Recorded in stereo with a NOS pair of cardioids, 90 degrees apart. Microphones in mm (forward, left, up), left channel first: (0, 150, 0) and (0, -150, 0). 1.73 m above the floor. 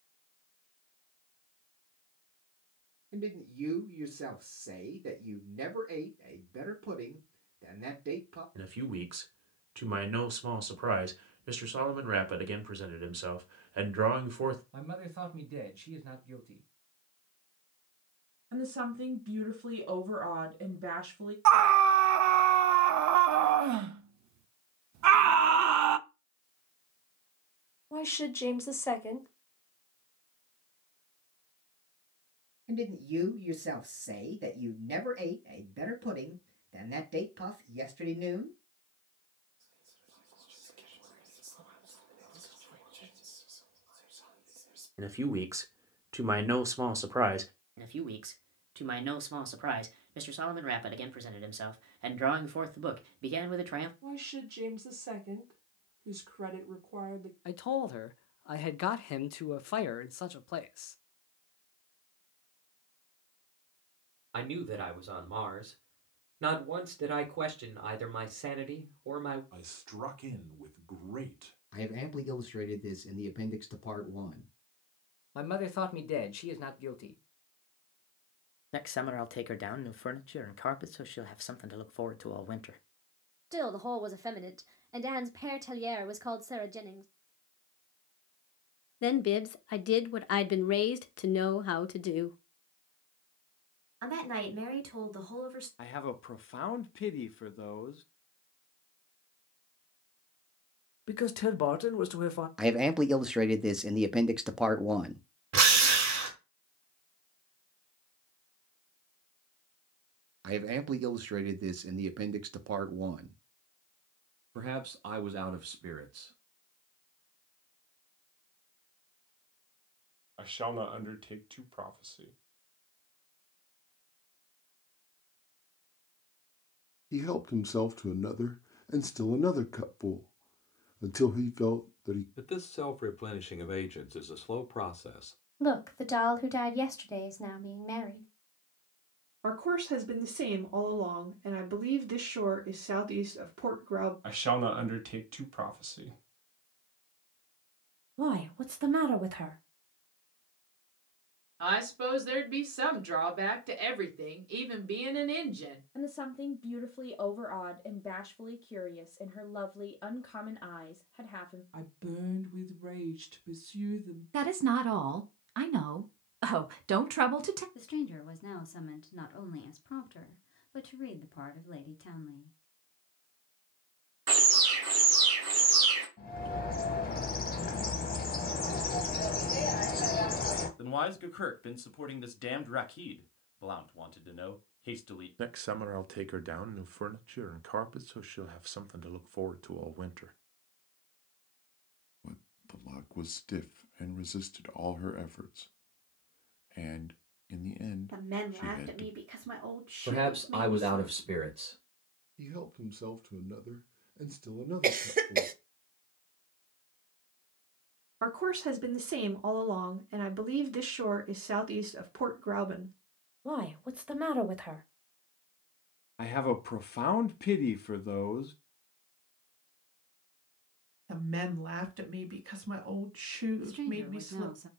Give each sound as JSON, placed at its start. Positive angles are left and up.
{"t": 3.1, "sound": "a man speaking", "azimuth_deg": -55, "distance_m": 1.0}
{"t": 8.6, "sound": "a man speaking", "azimuth_deg": -60, "distance_m": 1.2}
{"t": 14.7, "sound": "a man speaking", "azimuth_deg": -60, "distance_m": 1.5}
{"t": 18.5, "sound": "a woman speaking", "azimuth_deg": -50, "distance_m": 1.2}
{"t": 21.4, "sound": "a scream", "azimuth_deg": -65, "distance_m": 0.5}
{"t": 27.9, "sound": "a woman speaking", "azimuth_deg": 10, "distance_m": 0.9}
{"t": 32.7, "sound": "a man speaking", "azimuth_deg": -45, "distance_m": 1.2}
{"t": 39.6, "sound": "whispering", "azimuth_deg": -55, "distance_m": 0.6}
{"t": 45.0, "sound": "a man speaking", "azimuth_deg": -10, "distance_m": 0.7}
{"t": 47.8, "sound": "a man speaking", "azimuth_deg": -60, "distance_m": 0.9}
{"t": 54.0, "sound": "a woman speaking", "azimuth_deg": -60, "distance_m": 1.0}
{"t": 57.5, "sound": "a man speaking", "azimuth_deg": 60, "distance_m": 0.5}
{"t": 64.3, "sound": "a man speaking", "azimuth_deg": -70, "distance_m": 1.3}
{"t": 69.5, "sound": "a man speaking", "azimuth_deg": -65, "distance_m": 1.0}
{"t": 71.7, "sound": "a man speaking", "azimuth_deg": 45, "distance_m": 1.0}
{"t": 75.3, "sound": "a man speaking", "azimuth_deg": 60, "distance_m": 0.7}
{"t": 78.7, "sound": "a man speaking", "azimuth_deg": 45, "distance_m": 0.6}
{"t": 83.5, "sound": "a woman speaking", "azimuth_deg": -10, "distance_m": 0.7}
{"t": 89.0, "sound": "a woman speaking", "azimuth_deg": 55, "distance_m": 0.6}
{"t": 94.0, "sound": "a woman speaking", "azimuth_deg": -55, "distance_m": 1.4}
{"t": 95.8, "sound": "a man speaking", "azimuth_deg": 45, "distance_m": 0.6}
{"t": 101.1, "sound": "a man speaking", "azimuth_deg": 65, "distance_m": 0.7}
{"t": 102.6, "sound": "a man speaking", "azimuth_deg": 0, "distance_m": 0.5}
{"t": 105.5, "sound": "a drill", "azimuth_deg": -60, "distance_m": 1.3}
{"t": 110.4, "sound": "a man speaking", "azimuth_deg": -55, "distance_m": 0.7}
{"t": 114.5, "sound": "a man speaking", "azimuth_deg": -55, "distance_m": 0.6}
{"t": 120.4, "sound": "a man speaking", "azimuth_deg": -15, "distance_m": 0.9}
{"t": 127.1, "sound": "a man speaking", "azimuth_deg": 10, "distance_m": 0.7}
{"t": 132.4, "sound": "a man speaking", "azimuth_deg": 20, "distance_m": 0.8}
{"t": 135.6, "sound": "a woman speaking", "azimuth_deg": 10, "distance_m": 1.0}
{"t": 139.4, "sound": "a woman speaking", "azimuth_deg": -70, "distance_m": 1.1}
{"t": 144.2, "sound": "a man speaking", "azimuth_deg": -65, "distance_m": 1.5}
{"t": 148.2, "sound": "a woman speaking", "azimuth_deg": -60, "distance_m": 0.8}
{"t": 151.6, "sound": "a woman speaking", "azimuth_deg": -65, "distance_m": 1.1}
{"t": 155.9, "sound": "a woman speaking", "azimuth_deg": 10, "distance_m": 0.6}
{"t": 161.7, "sound": "a woman speaking", "azimuth_deg": -45, "distance_m": 1.2}
{"t": 164.3, "sound": "a woman speaking", "azimuth_deg": -60, "distance_m": 0.6}
{"t": 167.8, "sound": "a woman speaking", "azimuth_deg": 45, "distance_m": 1.0}
{"t": 174.3, "sound": "an alarm", "azimuth_deg": -55, "distance_m": 1.0}
{"t": 176.2, "sound": "a bird", "azimuth_deg": 30, "distance_m": 1.2}
{"t": 180.8, "sound": "a man speaking", "azimuth_deg": 45, "distance_m": 0.9}
{"t": 185.4, "sound": "a man speaking", "azimuth_deg": -50, "distance_m": 0.5}
{"t": 192.2, "sound": "a man speaking", "azimuth_deg": 30, "distance_m": 0.5}
{"t": 198.1, "sound": "a woman speaking", "azimuth_deg": -70, "distance_m": 1.1}
{"t": 200.1, "sound": "a man speaking", "azimuth_deg": -25, "distance_m": 0.9}
{"t": 202.4, "sound": "a man speaking", "azimuth_deg": -30, "distance_m": 0.8}
{"t": 204.8, "sound": "a cough", "azimuth_deg": -30, "distance_m": 0.5}
{"t": 208.2, "sound": "a woman speaking", "azimuth_deg": -50, "distance_m": 0.8}
{"t": 213.4, "sound": "a woman speaking", "azimuth_deg": -5, "distance_m": 0.9}
{"t": 216.2, "sound": "a man speaking", "azimuth_deg": 35, "distance_m": 0.6}
{"t": 221.1, "sound": "a woman speaking", "azimuth_deg": -50, "distance_m": 1.2}
{"t": 223.6, "sound": "a woman speaking", "azimuth_deg": -55, "distance_m": 0.9}